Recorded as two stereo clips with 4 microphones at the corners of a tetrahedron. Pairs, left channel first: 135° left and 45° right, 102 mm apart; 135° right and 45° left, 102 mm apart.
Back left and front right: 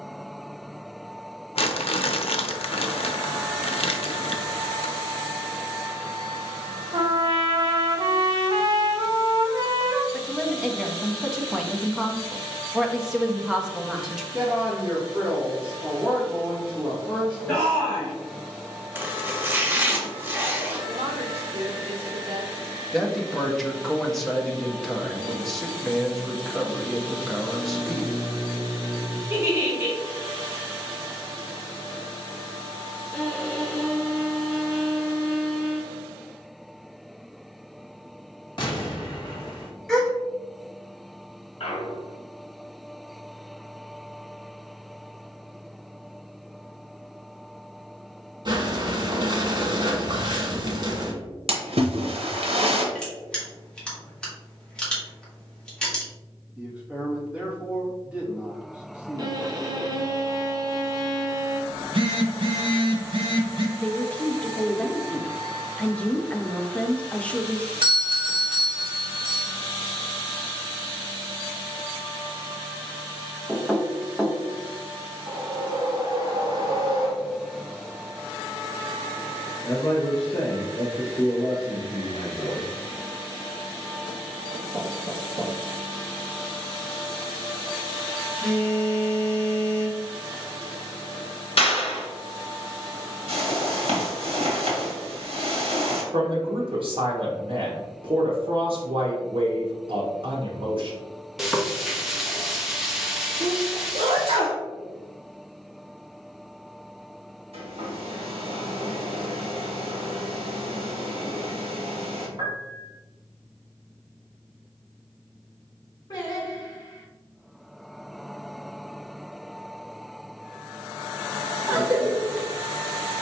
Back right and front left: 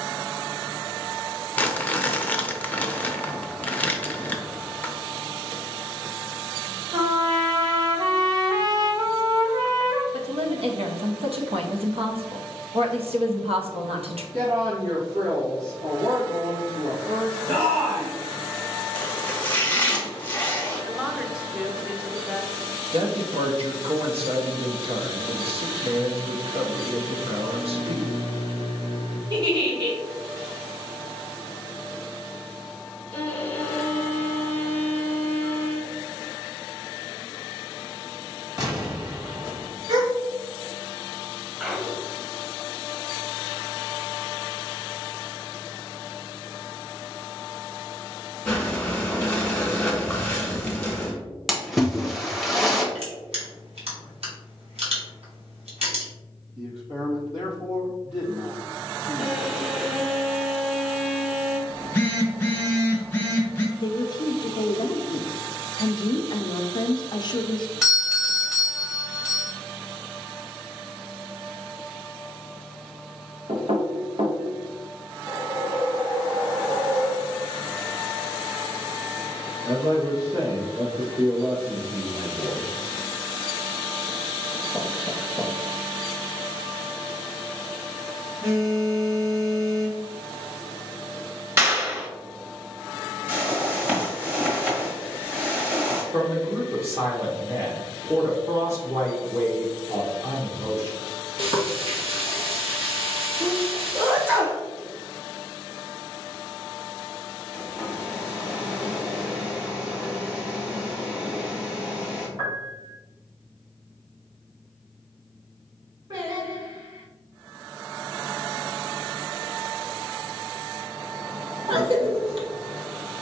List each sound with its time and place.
1.6 s crumpling: 150° left, 0.5 m
6.9 s a trumpet: 5° right, 0.6 m
10.1 s a woman speaking: 40° left, 0.8 m
14.3 s a woman speaking: 30° left, 1.4 m
17.5 s a shout: 55° left, 1.1 m
18.9 s chopping: 90° right, 0.9 m
20.8 s a woman speaking: 35° right, 0.8 m
22.9 s a man speaking: 50° left, 0.8 m
27.5 s a microwave: 30° left, 0.8 m
29.3 s a giggle: 15° left, 1.5 m
33.1 s a violin: 170° right, 0.8 m
38.6 s an explosion: 95° left, 1.2 m
39.9 s a gasp: 50° left, 1.1 m
41.6 s a clunk: 130° left, 0.8 m
48.5 s breathing: 60° right, 1.2 m
51.5 s a splash: 45° right, 1.0 m
53.0 s crushing: 55° left, 1.6 m
56.5 s a man speaking: 35° left, 2.0 m
59.2 s a violin: 40° right, 0.6 m
61.7 s a phone buzzing: 65° right, 0.9 m
63.8 s a woman speaking: 155° right, 0.5 m
67.8 s a doorbell: 40° right, 1.3 m
73.5 s knocking: 45° left, 0.8 m
75.3 s a whoosh: 10° left, 1.6 m
79.6 s a man speaking: 80° left, 1.5 m
84.7 s knocking: 45° right, 1.5 m
88.4 s a phone buzzing: 60° left, 1.0 m
91.6 s a clap: 110° left, 0.9 m
93.3 s a whoosh: 25° right, 1.7 m
96.1 s a man speaking: 20° right, 1.2 m
101.4 s frying: 45° left, 0.9 m
103.4 s a sneeze: 25° right, 1.3 m
107.5 s a hair dryer: 35° right, 1.7 m
112.4 s a piano: 5° right, 1.4 m
116.1 s singing: 85° left, 2 m
121.7 s a cough: 30° left, 1.2 m